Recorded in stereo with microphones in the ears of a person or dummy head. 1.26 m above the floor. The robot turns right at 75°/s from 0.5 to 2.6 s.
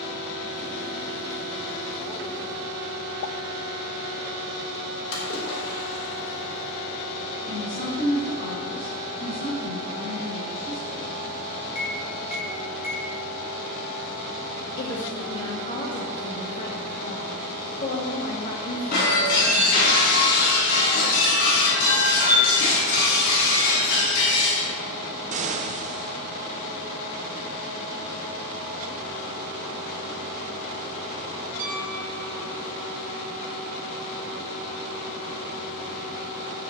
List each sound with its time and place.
3.2 s a pop: 50° left (ahead or behind), 0.7 m
5.1 s a splash: 75° left (ahead or behind), 4 m
7.4 s a woman speaking: 70° left (ahead or behind), 5 m
11.8 s a microwave: 45° left (ahead or behind), 1.8 m
14.8 s a woman speaking: 50° left (ahead or behind), 2.5 m
18.9 s breaking glass: 75° left (ahead or behind), 6 m
25.3 s an explosion: 35° right (ahead or behind), 0.7 m
31.6 s a piano: 10° right (ahead or behind), 2.5 m